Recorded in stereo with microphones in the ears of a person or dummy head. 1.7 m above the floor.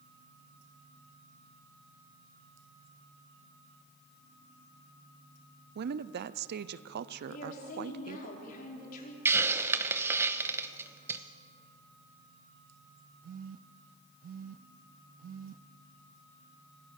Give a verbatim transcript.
Women of that stage of culture are quite able. Behind the tree.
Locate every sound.
5.8 s a woman speaking: 55° right (ahead or behind), 0.6 m
7.3 s a woman speaking: 50° left (ahead or behind), 4.5 m
9.2 s a hiss: 10° right (ahead or behind), 1.0 m
13.2 s a phone buzzing: 45° right (ahead or behind), 0.5 m